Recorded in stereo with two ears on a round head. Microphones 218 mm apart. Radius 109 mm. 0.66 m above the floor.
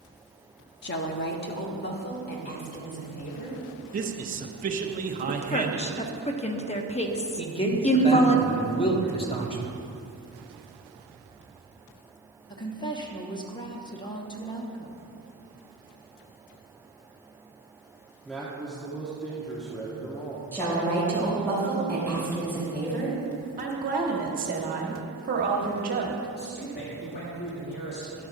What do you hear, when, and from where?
0.8 s a woman speaking: 45° left (ahead or behind), 0.8 m; by 3.6 s 35° left (ahead or behind), 3 m
3.9 s a man speaking: 30° right (ahead or behind), 0.7 m
5.3 s a woman speaking: 25° left (ahead or behind), 0.8 m
7.4 s a man speaking: 20° left (ahead or behind), 1.2 m
12.5 s a woman speaking: 15° left (ahead or behind), 0.9 m
18.2 s a man speaking: 5° left (ahead or behind), 1.1 m
20.5 s a woman speaking: 10° left (ahead or behind), 3.5 m
23.6 s a woman speaking: 35° right (ahead or behind), 1.4 m
26.4 s a man speaking: 40° left (ahead or behind), 1.7 m